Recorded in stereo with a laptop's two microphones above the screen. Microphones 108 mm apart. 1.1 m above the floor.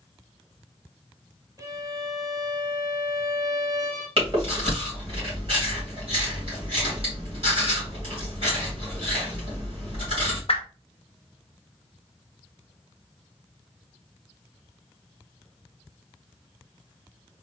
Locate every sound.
1.6 s a violin: 30° right (ahead or behind), 0.8 m
4.2 s chewing: 65° right (ahead or behind), 2.5 m
10.5 s a whoosh: 60° left (ahead or behind), 0.7 m